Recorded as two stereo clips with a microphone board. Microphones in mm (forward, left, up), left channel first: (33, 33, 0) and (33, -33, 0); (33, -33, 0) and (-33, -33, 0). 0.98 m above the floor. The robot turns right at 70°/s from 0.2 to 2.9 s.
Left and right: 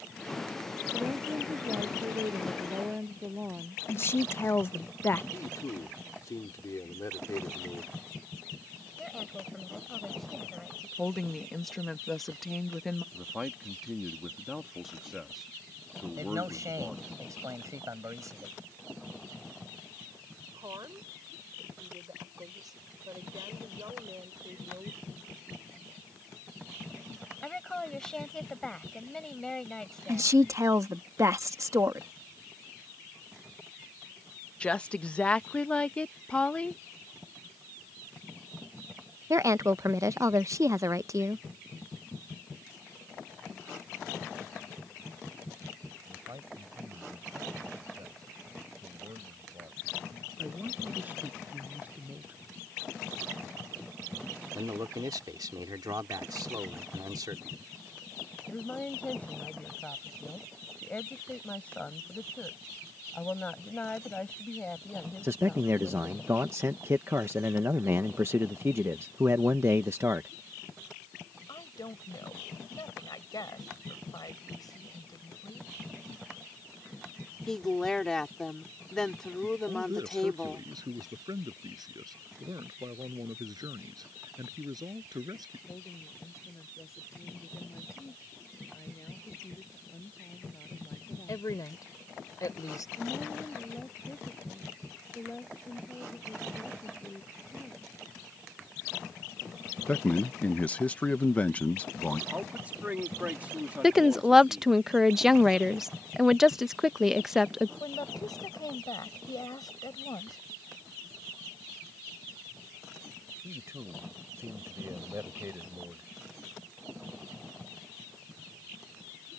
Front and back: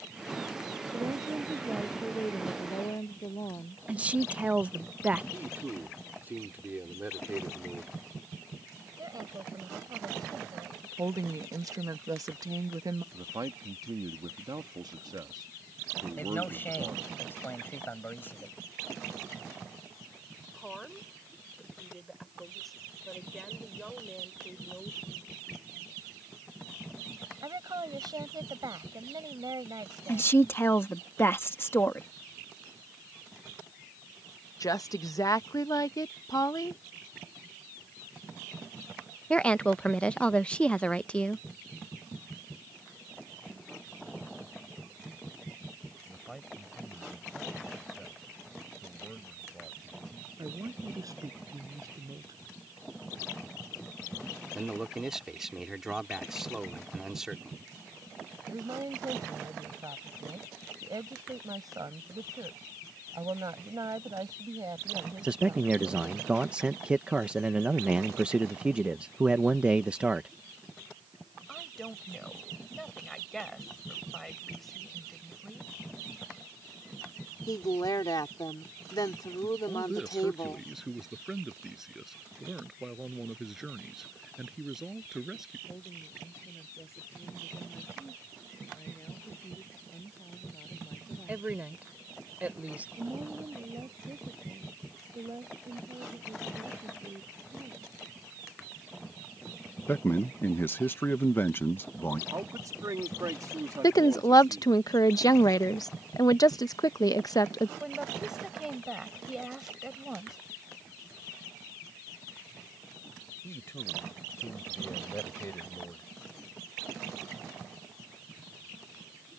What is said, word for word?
Grandparents and wife were waiting at the lower end of the lawn, and she tells them that he, too, seemed to be in a meditative mood. Holding the instrument thus obtained within my... The fight continued with doubtful success. They've no shame, explained Triton Borisovich. Harm? Repeated the Athos, but again the young man paid no heed. I recall your shanty at the back and many merry nights there. And she tells the best story. Just exactly like it, Polly? Your aunt will permit it, although she has a right to you. I want you to speak to Mister Moulton. Then the look in his face made her draw back slowly and uncertainly. It is my intention, my dear Copperfield, to educate my son for the church. I will not deny that I should be happy on his Suspecting account. Their design, Gaunt sent Kit Carson and another man in pursuit of the fugitives, who had one day the start. I don't know. Nothing, I guess, replied Lucy indignantly. He glared at them, then threw them on the table. Hercules, who was the friend of Theseus, learned while on one of his journeys, and he resolved to rescue... Holding the instrument thus obtained within my teeth, I now proceeded to untie the knot of my cravat. Every night. At least. The more you remember less perfectly, the less intelligently directed for its parents. Beckman, in his History of Inventions, volume... How could springs break through such Dickens loved to encourage young writers, and would just as quickly accept a... When Baptista came back, he asked at once. He, too, seemed to be in a meditative mood.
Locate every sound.
0.9 s a woman speaking: 160° right; by 3.8 s 25° right
3.9 s a woman speaking: 120° left
5.3 s a man speaking: 120° left
9.0 s a woman speaking: 175° left
11.0 s a woman speaking: 175° left
13.1 s a man speaking: 175° right
16.2 s a man speaking: 55° right
20.5 s a woman speaking: 85° right
27.4 s a woman speaking: 170° left
30.1 s a woman speaking: 50° right
34.6 s a woman speaking: 20° left
39.3 s a woman speaking: 70° right
46.1 s a man speaking: 85° right
50.4 s a man speaking: 155° right
54.5 s a man speaking: 95° right
58.5 s a woman speaking: 160° left
65.2 s a man speaking: 115° right
71.5 s a woman speaking: 85° left
77.5 s a woman speaking: 10° left
79.7 s a man speaking: 95° right
85.7 s a woman speaking: 50° left
91.3 s a woman speaking: 115° left
93.0 s a woman speaking: 160° left
99.9 s a man speaking: 35° left
102.3 s a man speaking: 155° right
103.8 s a woman speaking: 5° right
107.8 s a woman speaking: 100° left
113.4 s a man speaking: 45° right